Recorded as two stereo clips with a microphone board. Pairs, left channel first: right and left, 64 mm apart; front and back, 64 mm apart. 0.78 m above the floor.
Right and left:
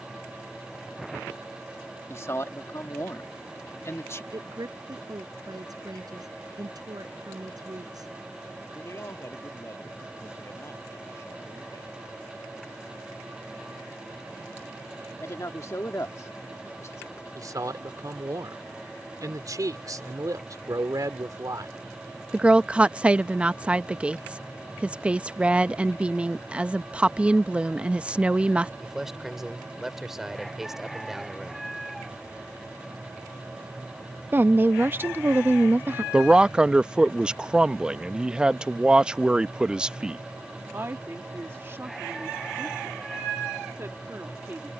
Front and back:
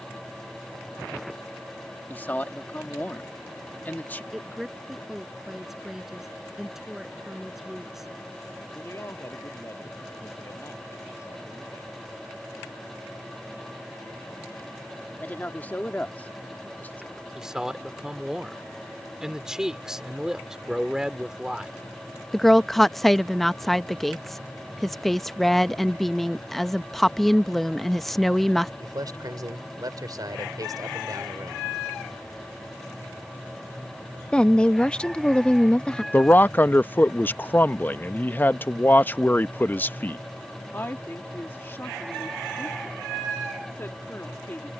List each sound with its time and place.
2.1 s a man speaking: 60° right
4.3 s a woman speaking: 95° left
8.8 s a man speaking: 45° right
15.2 s a woman speaking: 60° right
17.4 s a man speaking: 100° left
22.3 s a woman speaking: 85° left
28.8 s a man speaking: 175° left
34.3 s a woman speaking: 65° left
36.1 s a man speaking: 25° left
40.7 s a woman speaking: 50° left